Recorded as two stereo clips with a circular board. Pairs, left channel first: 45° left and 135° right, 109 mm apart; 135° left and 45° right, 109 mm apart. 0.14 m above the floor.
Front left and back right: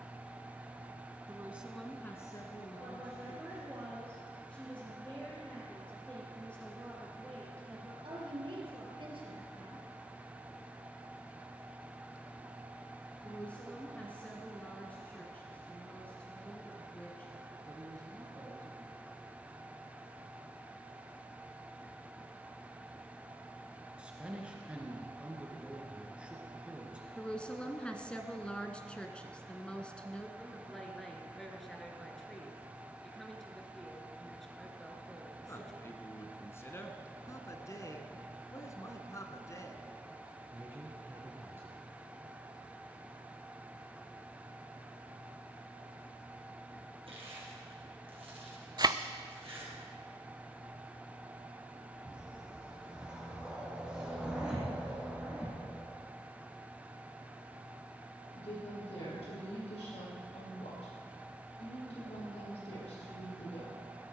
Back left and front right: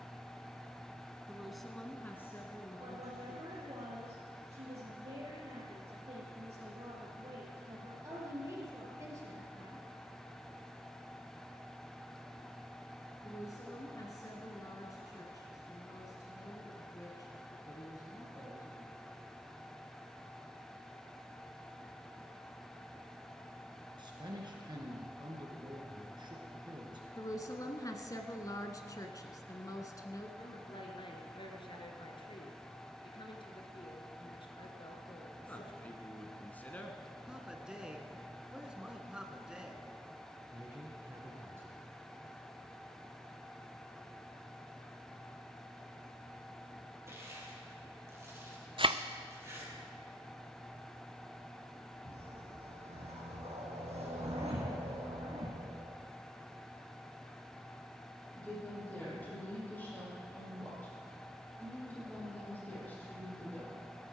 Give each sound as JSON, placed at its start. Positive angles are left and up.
{"t": 1.3, "sound": "a woman speaking", "azimuth_deg": -120, "distance_m": 1.1}
{"t": 2.8, "sound": "a woman speaking", "azimuth_deg": -30, "distance_m": 4.5}
{"t": 8.0, "sound": "a woman speaking", "azimuth_deg": -105, "distance_m": 3.0}
{"t": 13.2, "sound": "a woman speaking", "azimuth_deg": 115, "distance_m": 1.6}
{"t": 17.7, "sound": "a man speaking", "azimuth_deg": 180, "distance_m": 2.0}
{"t": 24.0, "sound": "a man speaking", "azimuth_deg": -60, "distance_m": 2.5}
{"t": 27.2, "sound": "a woman speaking", "azimuth_deg": 120, "distance_m": 1.2}
{"t": 30.4, "sound": "a woman speaking", "azimuth_deg": 130, "distance_m": 2.0}
{"t": 35.5, "sound": "a man speaking", "azimuth_deg": 75, "distance_m": 1.3}
{"t": 37.3, "sound": "a man speaking", "azimuth_deg": 30, "distance_m": 1.3}
{"t": 40.5, "sound": "a man speaking", "azimuth_deg": -85, "distance_m": 1.6}
{"t": 47.1, "sound": "crushing", "azimuth_deg": -110, "distance_m": 4.0}
{"t": 48.8, "sound": "a thud", "azimuth_deg": -85, "distance_m": 0.6}
{"t": 52.0, "sound": "a whoosh", "azimuth_deg": -50, "distance_m": 3.5}
{"t": 58.3, "sound": "a woman speaking", "azimuth_deg": 60, "distance_m": 6.5}